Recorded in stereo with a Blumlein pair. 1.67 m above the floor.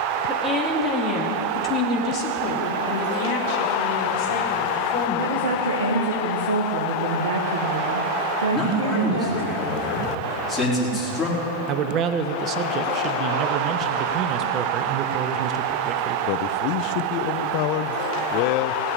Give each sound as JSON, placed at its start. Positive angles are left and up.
{"t": 0.3, "sound": "a woman speaking", "azimuth_deg": 10, "distance_m": 2.0}
{"t": 5.2, "sound": "a woman speaking", "azimuth_deg": -65, "distance_m": 1.5}
{"t": 8.5, "sound": "a man speaking", "azimuth_deg": 15, "distance_m": 5.0}
{"t": 11.7, "sound": "a man speaking", "azimuth_deg": -35, "distance_m": 1.0}
{"t": 16.3, "sound": "a man speaking", "azimuth_deg": 45, "distance_m": 0.8}